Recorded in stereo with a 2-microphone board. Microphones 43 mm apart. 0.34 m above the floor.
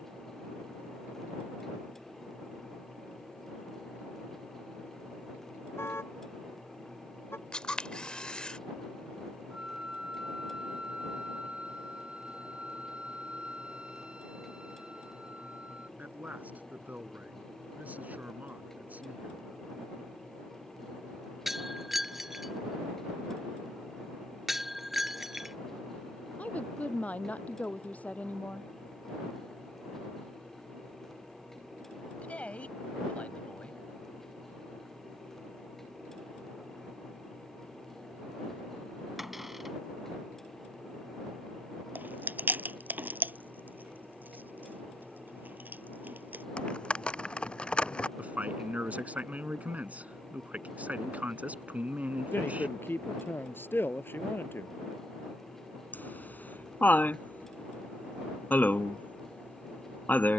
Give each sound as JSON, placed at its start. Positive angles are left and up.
{"t": 5.8, "sound": "a car horn", "side_deg": 70}
{"t": 7.5, "sound": "a camera shutter", "side_deg": 25}
{"t": 9.5, "sound": "a flute", "side_deg": -25}
{"t": 16.0, "sound": "a man speaking", "side_deg": -40}
{"t": 21.5, "sound": "breaking glass", "side_deg": -5}
{"t": 26.4, "sound": "a woman speaking", "side_deg": 35}
{"t": 32.2, "sound": "a man speaking", "side_deg": 35}
{"t": 39.2, "sound": "a cupboard door", "side_deg": -5}
{"t": 42.0, "sound": "chewing", "side_deg": -45}
{"t": 46.6, "sound": "typing on a keyboard", "side_deg": 25}
{"t": 48.2, "sound": "a man speaking", "side_deg": -35}
{"t": 52.3, "sound": "a man speaking", "side_deg": 55}
{"t": 55.9, "sound": "laughter", "side_deg": 45}